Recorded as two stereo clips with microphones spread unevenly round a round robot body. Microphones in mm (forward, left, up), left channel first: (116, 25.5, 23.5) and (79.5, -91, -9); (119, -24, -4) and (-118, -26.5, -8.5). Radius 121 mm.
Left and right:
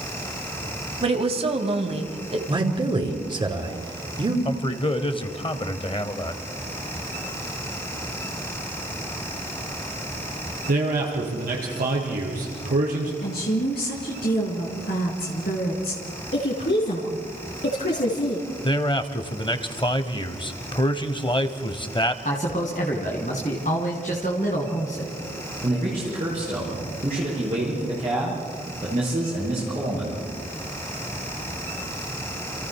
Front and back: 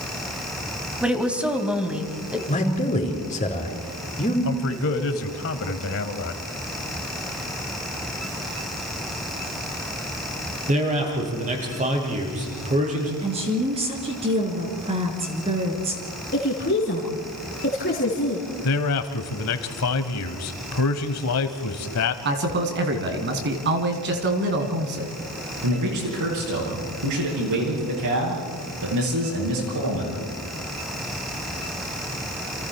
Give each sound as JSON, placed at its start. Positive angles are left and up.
{"t": 1.0, "sound": "a woman speaking", "azimuth_deg": -95, "distance_m": 2.5}
{"t": 2.5, "sound": "a man speaking", "azimuth_deg": -60, "distance_m": 5.0}
{"t": 4.5, "sound": "a man speaking", "azimuth_deg": 20, "distance_m": 1.9}
{"t": 10.7, "sound": "a man speaking", "azimuth_deg": -120, "distance_m": 6.5}
{"t": 13.2, "sound": "a woman speaking", "azimuth_deg": 110, "distance_m": 4.0}
{"t": 16.3, "sound": "a woman speaking", "azimuth_deg": 55, "distance_m": 4.0}
{"t": 18.6, "sound": "a man speaking", "azimuth_deg": 15, "distance_m": 1.6}
{"t": 22.2, "sound": "a man speaking", "azimuth_deg": 135, "distance_m": 3.0}
{"t": 25.6, "sound": "a man speaking", "azimuth_deg": -170, "distance_m": 8.5}